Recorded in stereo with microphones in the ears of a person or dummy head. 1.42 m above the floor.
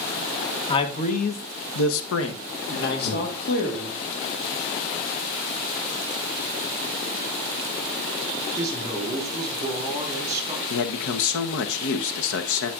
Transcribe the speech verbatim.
I breathed the spring, and I saw clearly. His nose was broad and sharp. He had become so much used to such sentences.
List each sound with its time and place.
0.7 s a man speaking: 30° left (ahead or behind), 1.2 m; by 4.0 s 45° left (ahead or behind), 2 m
3.0 s breathing: 30° left (ahead or behind), 1.5 m
8.6 s a man speaking: 20° right (ahead or behind), 4 m
10.7 s a man speaking: 65° left (ahead or behind), 0.9 m